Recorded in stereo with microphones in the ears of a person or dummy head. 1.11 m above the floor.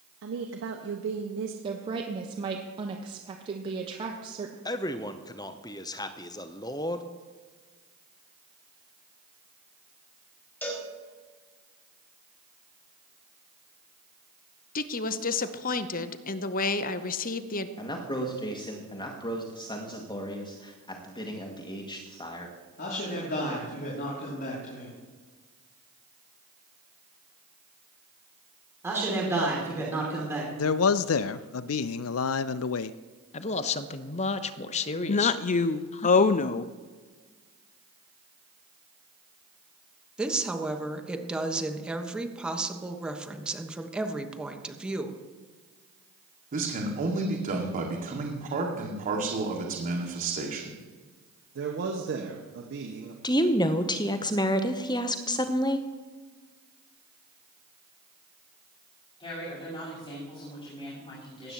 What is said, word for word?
I mean, about you being this. Their brightness might unexpectedly attract certain. Everyone cannot be as happy as a lord. Dicky was disappointed in the way I received the... And up rose Jason, and up rose the sons of Boreas at the bidding of the aged sire. I should have died if you had not come back to me. I should have died if you had not come back. There was there a being alive and awake. I've lost something much more serious. Not you. Oh no. This, however, it does in every possible reference and from every point of view. This can only be done by becoming part and parcel of its manifestation. There was there a being... Do you know T X Meredith? He asked suddenly. Harry, are there not examples in which a man can find conditions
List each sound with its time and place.
0.2 s a woman speaking: 65° right (ahead or behind), 1.3 m
1.6 s a woman speaking: 30° right (ahead or behind), 1.1 m
4.7 s a man speaking: 10° left (ahead or behind), 0.6 m
10.6 s a cowbell: 15° left (ahead or behind), 5.5 m
14.8 s a woman speaking: 40° left (ahead or behind), 0.7 m
17.8 s a man speaking: 20° left (ahead or behind), 2.0 m
22.8 s a man speaking: 55° left (ahead or behind), 3 m
28.8 s a man speaking: 10° right (ahead or behind), 3 m
30.6 s a man speaking: 85° left, 0.6 m
33.3 s a man speaking: 35° left (ahead or behind), 0.8 m
35.1 s a woman speaking: 40° left (ahead or behind), 0.6 m
40.2 s a woman speaking: 5° right (ahead or behind), 1.2 m
46.5 s a man speaking: 45° right (ahead or behind), 2 m
51.5 s a man speaking: 60° right (ahead or behind), 1.3 m
53.2 s a woman speaking: 10° left (ahead or behind), 0.7 m
59.2 s a woman speaking: 25° left (ahead or behind), 5.5 m